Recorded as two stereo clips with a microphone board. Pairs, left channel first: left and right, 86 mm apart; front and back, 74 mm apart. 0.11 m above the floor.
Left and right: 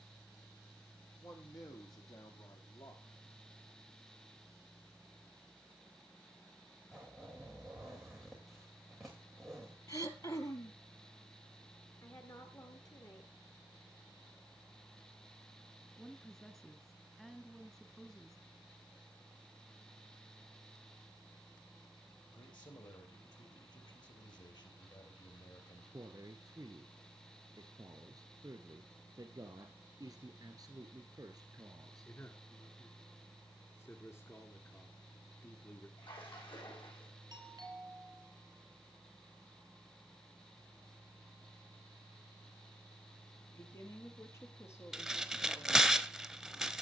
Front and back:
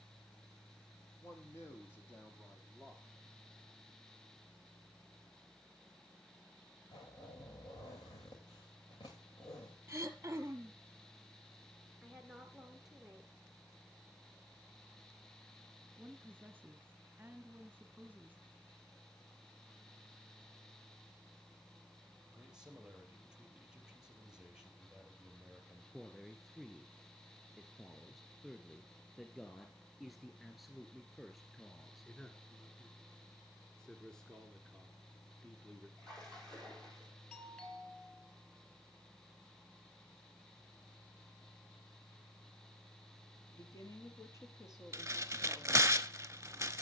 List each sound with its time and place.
1.2 s a man speaking: 45° left, 3.5 m; by 3.3 s 80° left, 4 m
6.9 s a zipper: straight ahead, 7 m
9.9 s throat clearing: 130° left, 1.3 m
12.0 s a woman speaking: 100° left, 1.6 m
16.0 s a woman speaking: 170° left, 1.2 m
22.3 s a man speaking: 105° left, 3 m
25.9 s a man speaking: 90° right, 1.9 m
32.0 s a man speaking: 70° left, 1.4 m
36.0 s a splash: 80° left, 6.5 m
37.3 s a doorbell: 70° right, 3 m
43.5 s a woman speaking: 40° left, 2.5 m
44.9 s tearing paper: 175° right, 0.7 m